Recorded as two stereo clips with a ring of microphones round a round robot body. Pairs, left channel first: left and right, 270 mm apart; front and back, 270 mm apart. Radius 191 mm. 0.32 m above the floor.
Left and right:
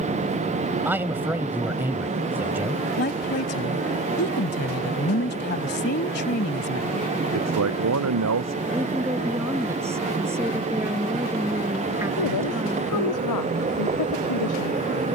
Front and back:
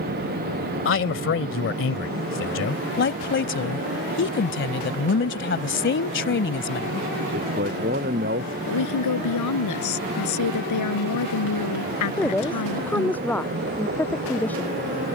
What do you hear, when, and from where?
0.8 s a man speaking: 10° right
3.0 s a woman speaking: 35° left
7.3 s a man speaking: 110° right
8.7 s a woman speaking: 5° right
12.2 s a woman speaking: 85° left